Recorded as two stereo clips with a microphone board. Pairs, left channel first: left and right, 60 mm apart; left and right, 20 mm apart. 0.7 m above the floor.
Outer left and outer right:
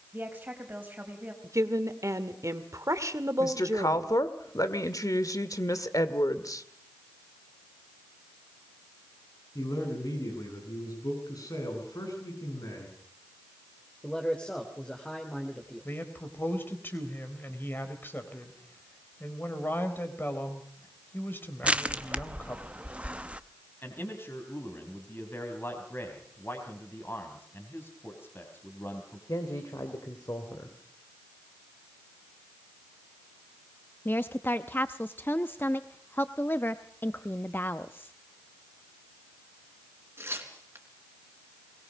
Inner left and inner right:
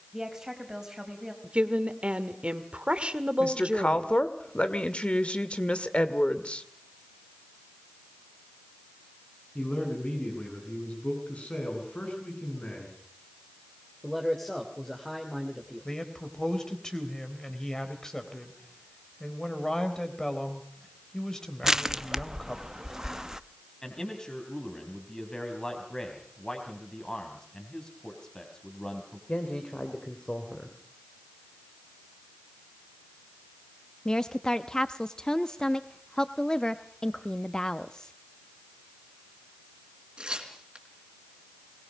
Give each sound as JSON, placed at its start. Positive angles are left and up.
{"t": 0.1, "sound": "a woman speaking", "side_deg": -25, "distance_m": 5.0}
{"t": 1.4, "sound": "a woman speaking", "side_deg": -60, "distance_m": 1.9}
{"t": 3.4, "sound": "a woman speaking", "side_deg": 70, "distance_m": 1.8}
{"t": 9.6, "sound": "a man speaking", "side_deg": 80, "distance_m": 9.5}
{"t": 14.0, "sound": "a man speaking", "side_deg": 15, "distance_m": 3.0}
{"t": 15.8, "sound": "a man speaking", "side_deg": 35, "distance_m": 3.5}
{"t": 21.6, "sound": "crushing", "side_deg": -20, "distance_m": 0.8}
{"t": 23.8, "sound": "a man speaking", "side_deg": 35, "distance_m": 4.0}
{"t": 29.3, "sound": "a man speaking", "side_deg": 65, "distance_m": 3.0}
{"t": 34.0, "sound": "a woman speaking", "side_deg": 35, "distance_m": 0.7}
{"t": 40.2, "sound": "tearing paper", "side_deg": -40, "distance_m": 3.5}